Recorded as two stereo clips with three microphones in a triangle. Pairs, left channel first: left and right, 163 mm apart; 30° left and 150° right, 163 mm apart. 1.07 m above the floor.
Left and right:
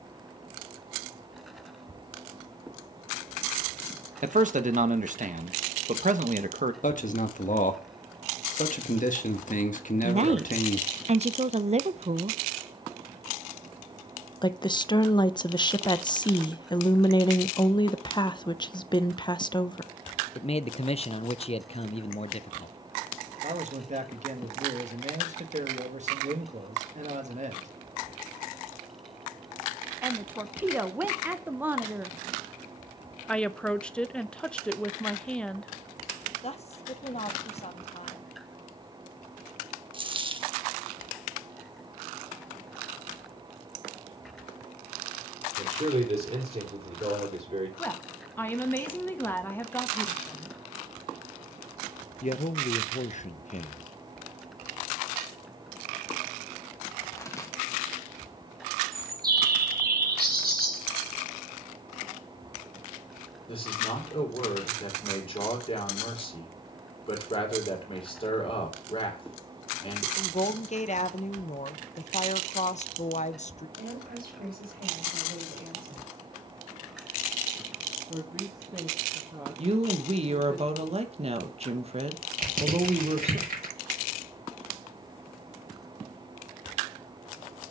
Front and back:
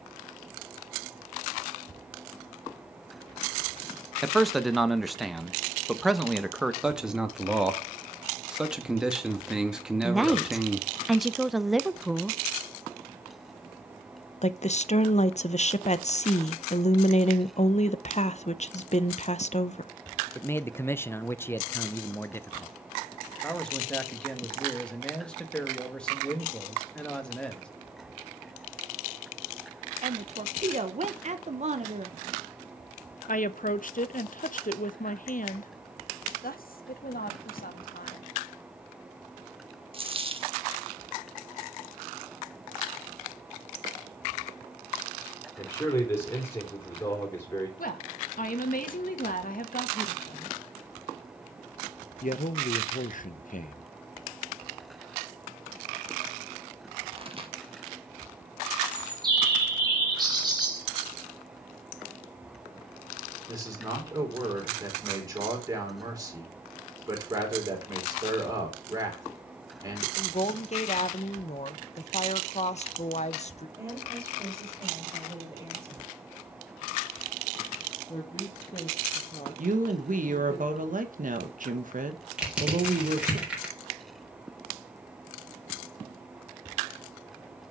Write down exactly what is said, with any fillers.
At first I did not understand, but presently it occurred. Such is not the law. Such a condition of things can never nice. obtain. And you go to Liverpool? Like the stern lights of a ship at sea, illuminating only the path which has been passed over. It made the commission on which he had come even more difficult. Ours went back again with years and managed to ferry over some wind clothes and odds and ends. And the torpedo went at the Monitor. I approached it and touched it with my hand. Thus it will not for some time. And surely this instinct of the dog is very... Well, I am amazingly glad I have got rid of them. Yet only a portion came. This is not a word that may jog down mercy, but rather that may stir up wrath. And from Golden Gate Avenue north, the fire crossed the wide street. And as Princess Anne had ready to answer. For grief fills the heart. You and we are about alike now, Jimfred, although we were...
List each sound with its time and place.
4.2 s a man speaking: 60° right, 0.9 m
6.8 s a man speaking: 125° left, 1.3 m
10.0 s a woman speaking: 60° right, 0.6 m
14.4 s a woman speaking: 40° left, 0.6 m
20.4 s a man speaking: 95° left, 0.5 m
23.4 s a man speaking: 55° right, 1.5 m
30.0 s a woman speaking: 165° right, 0.6 m
33.3 s a woman speaking: 5° left, 0.6 m
36.4 s a woman speaking: 45° left, 1.2 m
39.9 s a dropped coin: 125° right, 0.7 m
45.6 s a man speaking: 45° right, 3.5 m
47.8 s a woman speaking: 15° left, 1.6 m
52.2 s a man speaking: 55° left, 0.6 m
57.1 s a pop: 160° left, 1.6 m
58.9 s a bird: 90° right, 4 m
63.5 s a man speaking: 145° left, 3.5 m
70.2 s a woman speaking: 60° left, 0.6 m
73.8 s a woman speaking: 75° right, 4.5 m
78.1 s a woman speaking: 30° right, 1.6 m
79.6 s a woman speaking: 130° right, 1.4 m
82.4 s crushing: 65° right, 4 m